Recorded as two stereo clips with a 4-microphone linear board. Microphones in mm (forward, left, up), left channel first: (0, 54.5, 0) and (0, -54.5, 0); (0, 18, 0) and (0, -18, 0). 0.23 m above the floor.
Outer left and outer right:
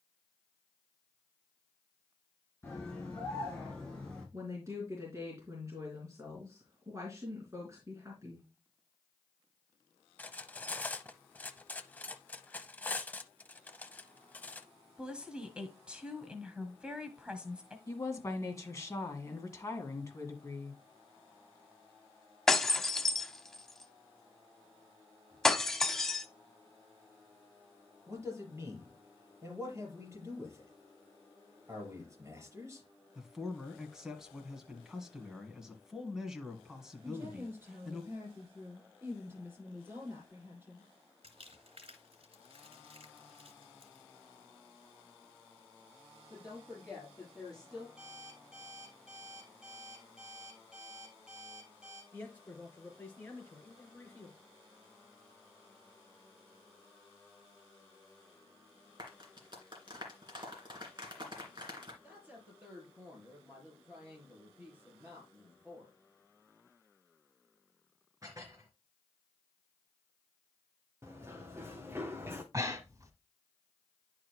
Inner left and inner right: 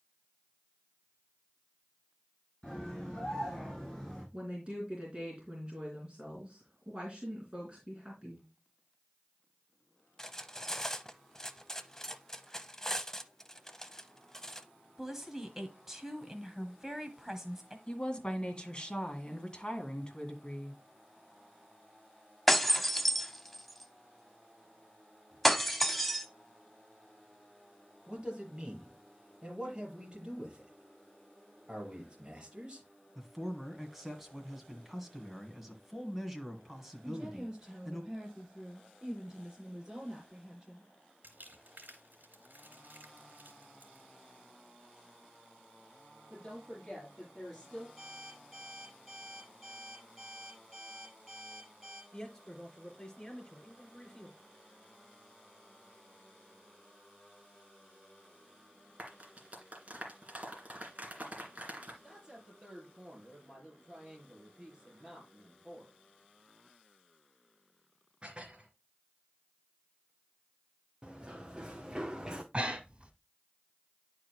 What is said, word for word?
When they do get a day to enjoy themselves, why shouldn't folks be happy? Felicity ate two in her very presence, and he was by nature shy and retiring to a degree. What does it mean, and what have we to do with it? Are we its masters? The former accepts what has been customary as a full measure of possibility, and the parents withdrew, even to Miss Miller's own apprehension. But don't forget that there is still... The expert ought to replace the amateur in every field. That's at the third corner of my little triangular piece of mountain and forest.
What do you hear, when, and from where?
2.6 s a scream: 20° left (ahead or behind), 4 m; by 4.2 s 10° left (ahead or behind), 4 m
4.3 s a woman speaking: 30° right (ahead or behind), 3.5 m
10.2 s cutlery clinking: 15° left (ahead or behind), 0.6 m
15.0 s a woman speaking: 10° right (ahead or behind), 1.4 m
17.9 s a woman speaking: 30° left (ahead or behind), 1.9 m
22.5 s breaking glass: 5° left (ahead or behind), 0.8 m
28.1 s a man speaking: 25° right (ahead or behind), 5.5 m
33.1 s a man speaking: 5° right (ahead or behind), 2.0 m
37.0 s a woman speaking: 20° right (ahead or behind), 7 m
41.2 s crumpling: 65° right (ahead or behind), 2.5 m
46.3 s a woman speaking: 5° left (ahead or behind), 4.5 m
48.0 s an alarm clock: 10° right (ahead or behind), 3.5 m
52.1 s a man speaking: 15° left (ahead or behind), 3 m
59.0 s a clap: 45° right (ahead or behind), 2.5 m
62.0 s a woman speaking: 15° right (ahead or behind), 5 m
68.2 s dishes clattering: 30° right (ahead or behind), 2.5 m
71.0 s running footsteps: 25° right (ahead or behind), 2.5 m
72.5 s breathing: 30° right (ahead or behind), 1.4 m